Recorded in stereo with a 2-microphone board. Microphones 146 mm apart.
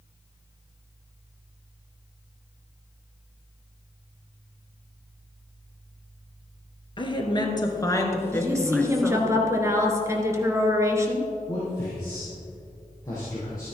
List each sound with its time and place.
7.0 s a woman speaking: 35° left (ahead or behind), 1.7 m; by 9.3 s 5° right (ahead or behind), 1.3 m
8.3 s a woman speaking: 20° right (ahead or behind), 1.5 m
11.5 s a man speaking: 25° left (ahead or behind), 3.5 m